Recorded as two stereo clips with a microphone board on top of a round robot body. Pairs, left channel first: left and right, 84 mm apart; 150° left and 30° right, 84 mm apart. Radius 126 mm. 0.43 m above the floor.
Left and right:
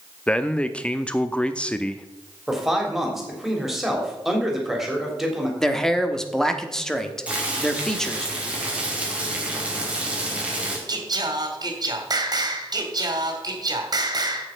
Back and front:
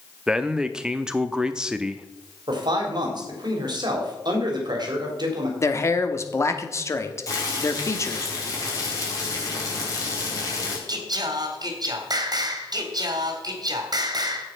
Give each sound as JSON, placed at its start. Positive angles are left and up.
{"t": 0.3, "sound": "a man speaking", "azimuth_deg": 35, "distance_m": 0.8}
{"t": 2.5, "sound": "a man speaking", "azimuth_deg": 0, "distance_m": 3.0}
{"t": 5.6, "sound": "a man speaking", "azimuth_deg": 170, "distance_m": 1.4}
{"t": 7.3, "sound": "boiling", "azimuth_deg": -165, "distance_m": 3.5}
{"t": 10.9, "sound": "singing", "azimuth_deg": -60, "distance_m": 2.0}